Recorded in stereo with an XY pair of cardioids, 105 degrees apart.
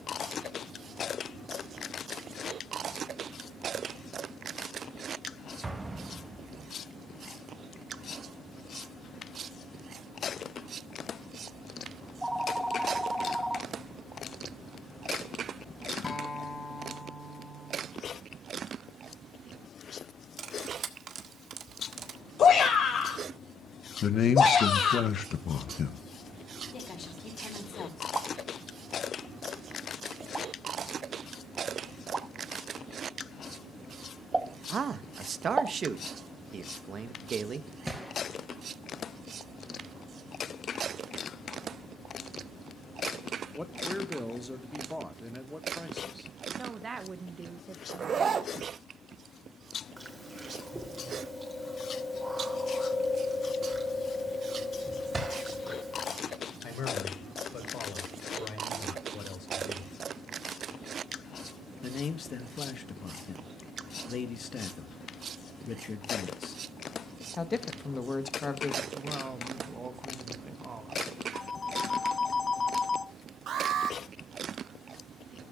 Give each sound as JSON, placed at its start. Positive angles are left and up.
{"t": 5.6, "sound": "an explosion", "azimuth_deg": -20, "distance_m": 1.6}
{"t": 12.0, "sound": "a phone ringing", "azimuth_deg": -10, "distance_m": 1.2}
{"t": 16.0, "sound": "a guitar", "azimuth_deg": 25, "distance_m": 5.0}
{"t": 20.4, "sound": "cutlery clinking", "azimuth_deg": -60, "distance_m": 1.6}
{"t": 22.4, "sound": "a shout", "azimuth_deg": 60, "distance_m": 5.0}
{"t": 24.0, "sound": "a man speaking", "azimuth_deg": 55, "distance_m": 0.9}
{"t": 26.7, "sound": "a woman speaking", "azimuth_deg": 45, "distance_m": 7.0}
{"t": 28.1, "sound": "a pop", "azimuth_deg": -25, "distance_m": 1.6}
{"t": 34.7, "sound": "a man speaking", "azimuth_deg": -45, "distance_m": 1.1}
{"t": 37.9, "sound": "a gunshot", "azimuth_deg": -5, "distance_m": 3.5}
{"t": 43.5, "sound": "a man speaking", "azimuth_deg": 10, "distance_m": 1.5}
{"t": 46.6, "sound": "a woman speaking", "azimuth_deg": -35, "distance_m": 0.8}
{"t": 47.9, "sound": "a zipper", "azimuth_deg": -45, "distance_m": 1.2}
{"t": 50.0, "sound": "chewing", "azimuth_deg": -10, "distance_m": 3.0}
{"t": 55.1, "sound": "a gunshot", "azimuth_deg": -30, "distance_m": 3.5}
{"t": 56.6, "sound": "a man speaking", "azimuth_deg": 65, "distance_m": 4.5}
{"t": 61.8, "sound": "a man speaking", "azimuth_deg": 45, "distance_m": 1.4}
{"t": 67.4, "sound": "a man speaking", "azimuth_deg": 30, "distance_m": 1.2}
{"t": 68.9, "sound": "a woman speaking", "azimuth_deg": -35, "distance_m": 1.3}
{"t": 71.3, "sound": "a phone ringing", "azimuth_deg": 30, "distance_m": 1.3}
{"t": 73.5, "sound": "an alarm", "azimuth_deg": -65, "distance_m": 3.5}